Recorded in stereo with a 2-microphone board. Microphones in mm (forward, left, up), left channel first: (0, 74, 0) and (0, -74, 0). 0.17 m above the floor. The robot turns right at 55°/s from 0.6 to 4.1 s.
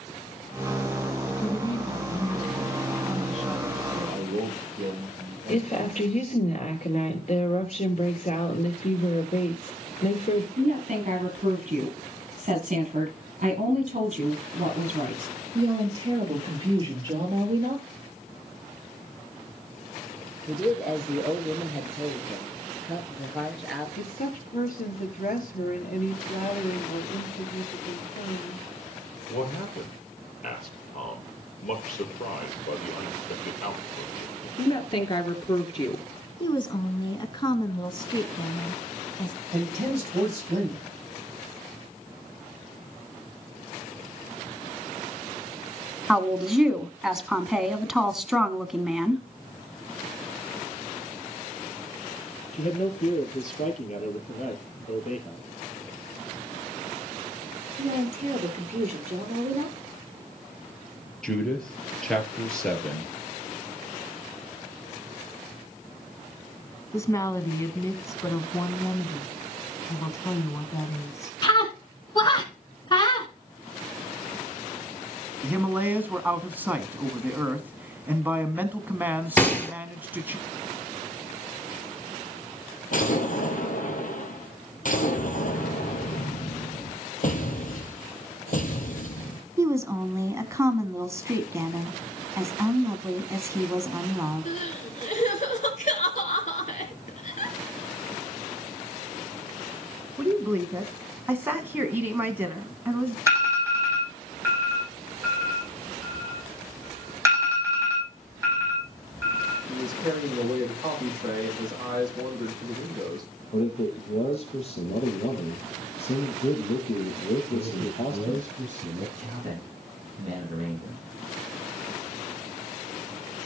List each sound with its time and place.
1.4 s a woman speaking: 25° left (ahead or behind), 1.7 m; by 5.1 s 20° right (ahead or behind), 1.7 m
4.1 s a man speaking: 55° right (ahead or behind), 7 m
5.5 s a woman speaking: 50° left (ahead or behind), 2.5 m
10.6 s a woman speaking: 55° right (ahead or behind), 4.5 m
15.6 s a woman speaking: 35° right (ahead or behind), 3.5 m
20.5 s a man speaking: centre (ahead or behind), 2.5 m
24.0 s a woman speaking: 65° left (ahead or behind), 3.5 m
29.3 s a man speaking: 60° left (ahead or behind), 4.5 m
34.6 s a woman speaking: 30° left (ahead or behind), 2 m
36.4 s a woman speaking: 30° left (ahead or behind), 1.4 m
39.5 s a man speaking: 45° right (ahead or behind), 7 m
46.1 s a woman speaking: 5° right (ahead or behind), 1.3 m
52.5 s a man speaking: 50° left (ahead or behind), 4 m
57.8 s a woman speaking: 50° right (ahead or behind), 2.5 m
61.2 s a man speaking: 5° left (ahead or behind), 3.5 m
66.9 s a woman speaking: 20° left (ahead or behind), 1.1 m
71.4 s a scream: 30° left (ahead or behind), 2 m
75.4 s a man speaking: 15° right (ahead or behind), 1.1 m
79.4 s a gunshot: 10° left (ahead or behind), 1.4 m
82.9 s an explosion: 60° left (ahead or behind), 2 m
89.6 s a woman speaking: 20° right (ahead or behind), 1.1 m
94.5 s crying: 55° left (ahead or behind), 2 m
100.2 s a woman speaking: 15° right (ahead or behind), 1.3 m
103.3 s an alarm: 20° right (ahead or behind), 5.5 m
109.7 s a man speaking: 25° right (ahead or behind), 7.5 m
113.5 s a man speaking: 45° left (ahead or behind), 3.5 m
117.5 s a man speaking: 55° right (ahead or behind), 2.5 m
119.2 s a man speaking: 50° right (ahead or behind), 7 m